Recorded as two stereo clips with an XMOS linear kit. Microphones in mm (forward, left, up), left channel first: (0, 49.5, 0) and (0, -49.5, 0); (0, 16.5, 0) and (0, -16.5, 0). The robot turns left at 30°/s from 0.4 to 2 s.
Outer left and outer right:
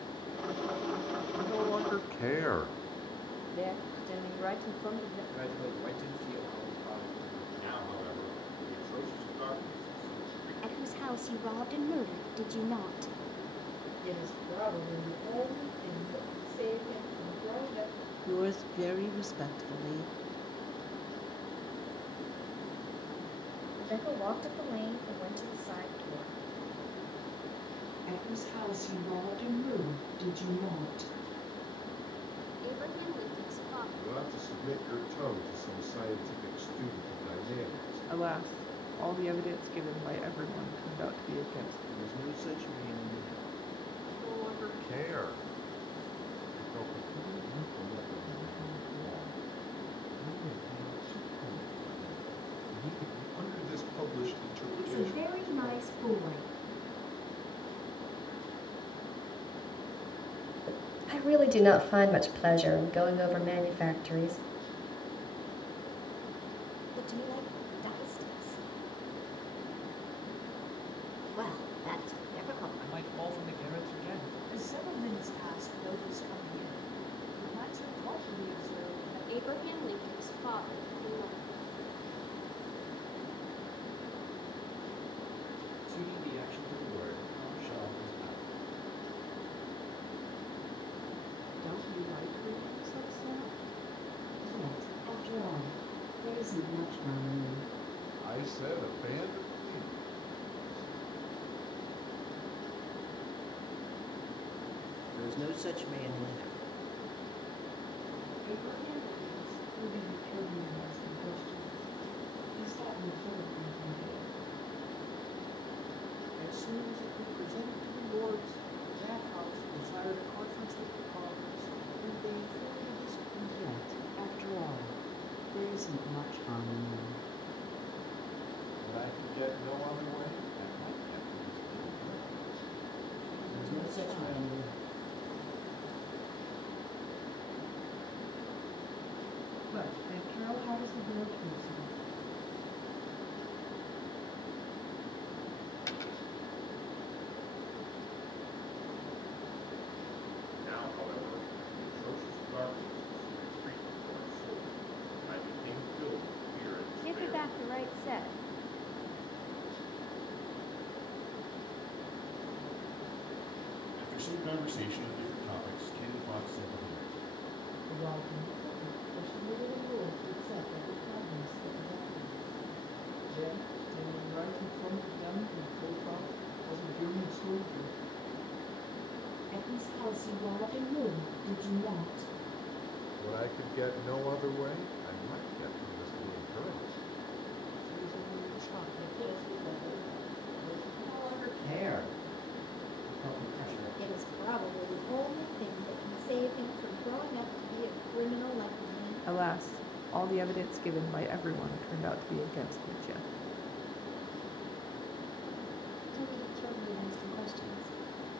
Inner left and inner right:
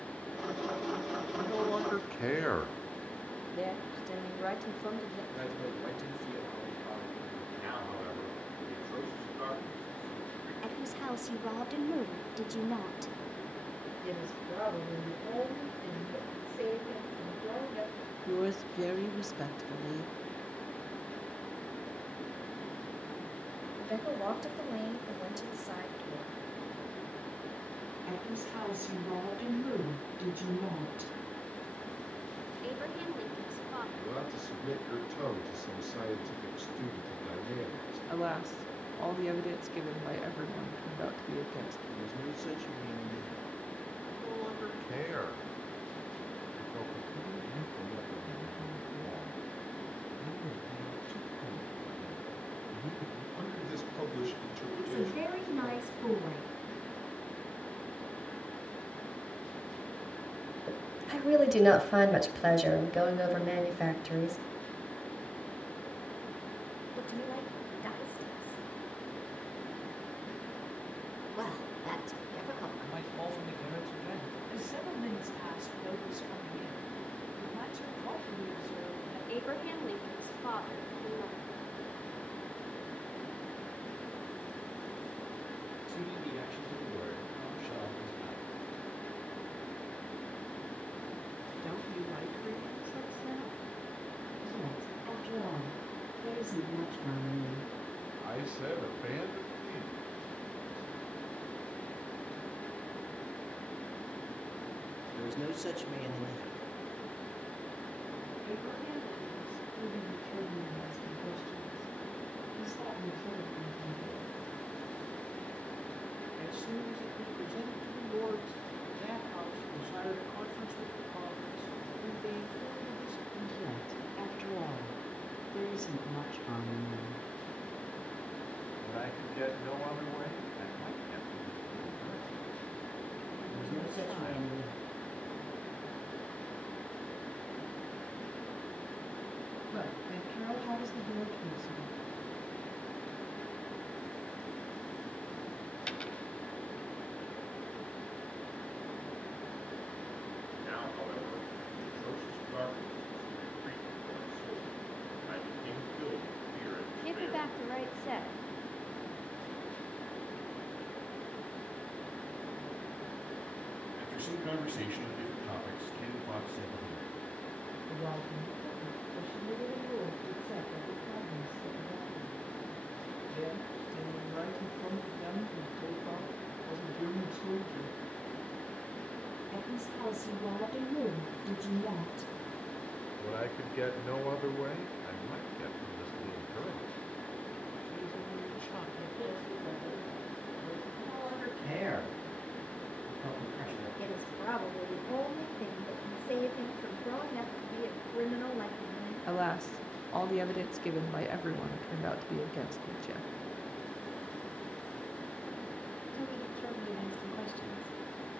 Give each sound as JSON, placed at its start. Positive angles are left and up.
{"t": 1.3, "sound": "a man speaking", "side_deg": 25, "distance_m": 1.1}
{"t": 3.5, "sound": "a woman speaking", "side_deg": 15, "distance_m": 1.5}
{"t": 5.3, "sound": "a man speaking", "side_deg": -10, "distance_m": 4.0}
{"t": 7.6, "sound": "a man speaking", "side_deg": -75, "distance_m": 5.5}
{"t": 10.6, "sound": "a woman speaking", "side_deg": -10, "distance_m": 1.0}
{"t": 14.0, "sound": "a woman speaking", "side_deg": -45, "distance_m": 8.5}
{"t": 18.3, "sound": "a woman speaking", "side_deg": 0, "distance_m": 0.7}
{"t": 23.8, "sound": "a woman speaking", "side_deg": -15, "distance_m": 2.0}
{"t": 28.1, "sound": "a woman speaking", "side_deg": -70, "distance_m": 6.0}
{"t": 32.6, "sound": "a woman speaking", "side_deg": -35, "distance_m": 1.3}
{"t": 34.0, "sound": "a man speaking", "side_deg": -20, "distance_m": 6.0}
{"t": 38.1, "sound": "a woman speaking", "side_deg": -15, "distance_m": 1.0}
{"t": 41.9, "sound": "a man speaking", "side_deg": 5, "distance_m": 1.1}
{"t": 44.1, "sound": "a man speaking", "side_deg": -20, "distance_m": 2.0}
{"t": 47.1, "sound": "a man speaking", "side_deg": -55, "distance_m": 10.0}
{"t": 53.4, "sound": "a man speaking", "side_deg": 0, "distance_m": 3.5}
{"t": 54.7, "sound": "a woman speaking", "side_deg": -35, "distance_m": 5.0}
{"t": 60.7, "sound": "a woman speaking", "side_deg": -10, "distance_m": 3.0}
{"t": 67.0, "sound": "a woman speaking", "side_deg": 65, "distance_m": 2.0}
{"t": 71.4, "sound": "a woman speaking", "side_deg": -10, "distance_m": 1.6}
{"t": 72.8, "sound": "a man speaking", "side_deg": 0, "distance_m": 3.0}
{"t": 74.5, "sound": "a woman speaking", "side_deg": -30, "distance_m": 3.0}
{"t": 79.3, "sound": "a woman speaking", "side_deg": 50, "distance_m": 1.9}
{"t": 85.9, "sound": "a man speaking", "side_deg": -30, "distance_m": 7.5}
{"t": 91.6, "sound": "a woman speaking", "side_deg": -50, "distance_m": 1.7}
{"t": 94.3, "sound": "a woman speaking", "side_deg": -40, "distance_m": 7.5}
{"t": 98.2, "sound": "a man speaking", "side_deg": -45, "distance_m": 2.5}
{"t": 105.2, "sound": "a man speaking", "side_deg": -10, "distance_m": 1.3}
{"t": 108.4, "sound": "a woman speaking", "side_deg": -60, "distance_m": 3.5}
{"t": 109.8, "sound": "a woman speaking", "side_deg": -20, "distance_m": 8.5}
{"t": 116.4, "sound": "a man speaking", "side_deg": -35, "distance_m": 1.5}
{"t": 123.3, "sound": "a woman speaking", "side_deg": 25, "distance_m": 1.7}
{"t": 128.8, "sound": "a man speaking", "side_deg": 60, "distance_m": 3.0}
{"t": 133.5, "sound": "a man speaking", "side_deg": -40, "distance_m": 3.5}
{"t": 139.7, "sound": "a woman speaking", "side_deg": -20, "distance_m": 4.0}
{"t": 145.9, "sound": "a dropped coin", "side_deg": 30, "distance_m": 1.1}
{"t": 150.6, "sound": "a man speaking", "side_deg": -35, "distance_m": 5.0}
{"t": 157.0, "sound": "a woman speaking", "side_deg": 20, "distance_m": 0.9}
{"t": 164.0, "sound": "a man speaking", "side_deg": -60, "distance_m": 4.0}
{"t": 167.9, "sound": "a woman speaking", "side_deg": -50, "distance_m": 2.0}
{"t": 173.3, "sound": "a woman speaking", "side_deg": -30, "distance_m": 4.5}
{"t": 179.5, "sound": "a woman speaking", "side_deg": -15, "distance_m": 8.5}
{"t": 183.2, "sound": "a man speaking", "side_deg": 40, "distance_m": 1.5}
{"t": 189.0, "sound": "a man speaking", "side_deg": -60, "distance_m": 3.5}
{"t": 190.9, "sound": "a man speaking", "side_deg": -45, "distance_m": 4.0}
{"t": 194.0, "sound": "a woman speaking", "side_deg": 60, "distance_m": 1.5}
{"t": 199.3, "sound": "a woman speaking", "side_deg": 20, "distance_m": 0.8}
{"t": 206.1, "sound": "a woman speaking", "side_deg": 45, "distance_m": 2.5}